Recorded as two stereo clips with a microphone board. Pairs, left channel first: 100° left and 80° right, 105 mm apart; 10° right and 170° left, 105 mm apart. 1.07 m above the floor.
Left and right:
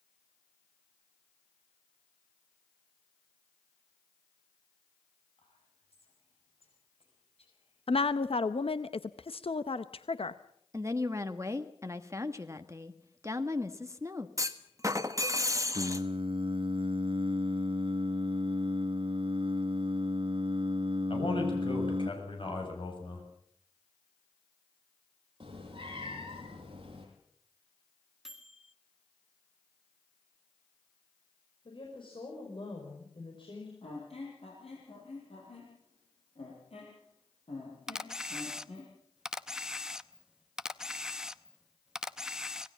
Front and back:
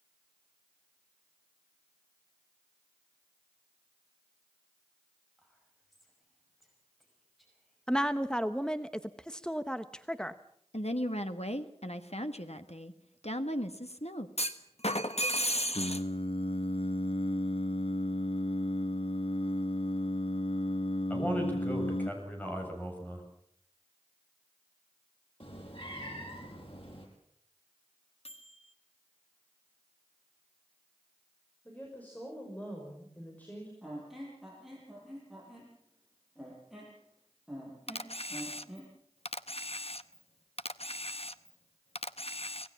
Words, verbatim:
A man without a woman is a pistol without a trigger. And then you ran away, and I found you that day, down by Missus Snow. I wanted to go to Katerina Ivanovna. But yet the soul alone in the change...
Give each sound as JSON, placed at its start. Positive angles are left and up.
{"t": 5.4, "sound": "whispering", "azimuth_deg": 80, "distance_m": 5.5}
{"t": 7.9, "sound": "a woman speaking", "azimuth_deg": 70, "distance_m": 0.8}
{"t": 10.7, "sound": "a woman speaking", "azimuth_deg": -15, "distance_m": 1.5}
{"t": 14.4, "sound": "a clunk", "azimuth_deg": -20, "distance_m": 1.4}
{"t": 15.7, "sound": "singing", "azimuth_deg": -40, "distance_m": 0.7}
{"t": 21.1, "sound": "a man speaking", "azimuth_deg": 65, "distance_m": 7.5}
{"t": 25.4, "sound": "a cat meowing", "azimuth_deg": -40, "distance_m": 5.5}
{"t": 28.2, "sound": "a microwave", "azimuth_deg": 5, "distance_m": 1.8}
{"t": 31.6, "sound": "a woman speaking", "azimuth_deg": 65, "distance_m": 5.5}
{"t": 33.8, "sound": "a squeak", "azimuth_deg": 80, "distance_m": 9.0}
{"t": 37.9, "sound": "a camera shutter", "azimuth_deg": 5, "distance_m": 0.8}